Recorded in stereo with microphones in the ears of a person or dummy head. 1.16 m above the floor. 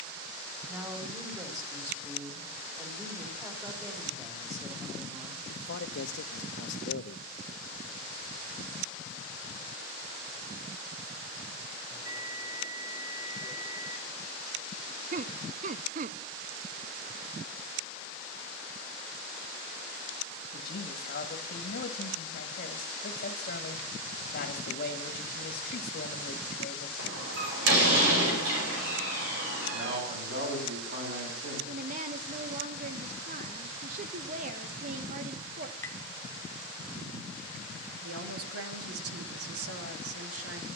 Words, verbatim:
Now Universe is free, and we will pack up everything so everyone for the distance is a possibility. The genius, however, pays no attention to my test, looks externally. That is the way in which he treats the woman who betrays us. Now, as always, we find that thing. When a man is no longer in his prime, he should beware of playing ardent court. He almost ground his teeth as he saw the sun shining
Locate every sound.
0.7 s a woman speaking: 15° right (ahead or behind), 3 m
5.5 s a man speaking: 70° left (ahead or behind), 0.8 m
11.9 s a bell: 20° right (ahead or behind), 2 m
15.1 s laughter: 40° right (ahead or behind), 0.5 m
20.5 s a man speaking: 55° left (ahead or behind), 1.8 m
27.0 s a door slam: 70° right (ahead or behind), 5 m
29.7 s a man speaking: 60° right (ahead or behind), 9.5 m
31.7 s a woman speaking: 45° right (ahead or behind), 1.0 m
35.8 s tapping: 10° left (ahead or behind), 0.6 m
38.0 s a woman speaking: 80° right, 2.5 m